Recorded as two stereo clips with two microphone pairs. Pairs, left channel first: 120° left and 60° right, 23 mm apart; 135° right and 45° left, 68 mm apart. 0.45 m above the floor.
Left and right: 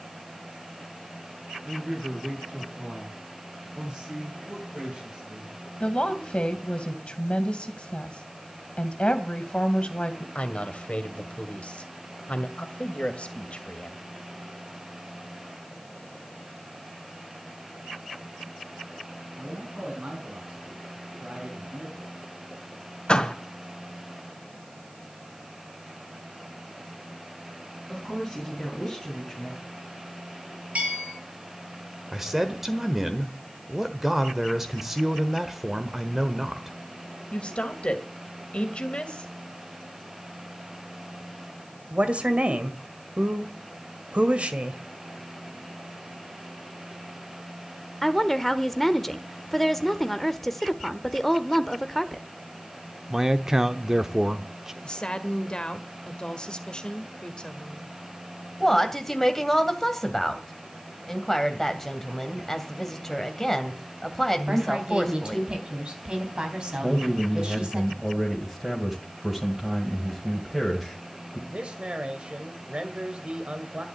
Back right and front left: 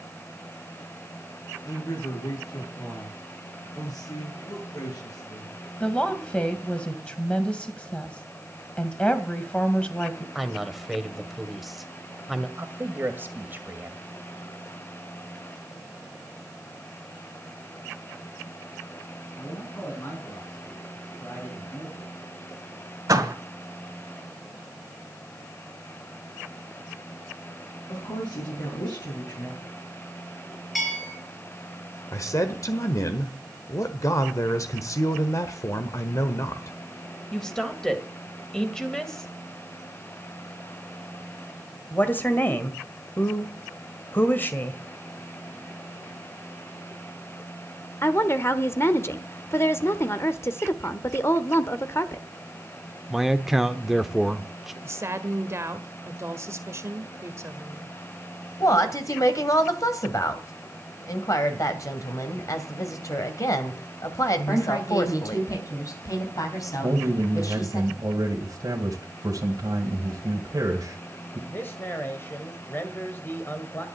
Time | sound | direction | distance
1.6 | a man speaking | 110° right | 8 m
5.8 | a woman speaking | 155° left | 2 m
10.3 | a woman speaking | 135° left | 1.7 m
12.6 | a man speaking | 100° left | 2 m
19.4 | a man speaking | 90° right | 4 m
23.1 | a door slam | 75° left | 2 m
27.9 | a woman speaking | 145° right | 6 m
30.8 | a bell | 45° right | 7.5 m
32.1 | a man speaking | 130° right | 1.2 m
37.3 | a woman speaking | 145° left | 2.5 m
41.9 | a woman speaking | 80° right | 1.6 m
48.0 | a woman speaking | 160° right | 1.1 m
53.1 | a man speaking | 35° right | 0.8 m
54.8 | a woman speaking | 80° left | 1.6 m
58.6 | a woman speaking | 160° right | 2 m
64.5 | a woman speaking | 105° right | 4 m
66.8 | a man speaking | 25° left | 2.0 m
71.5 | a man speaking | 80° right | 1.6 m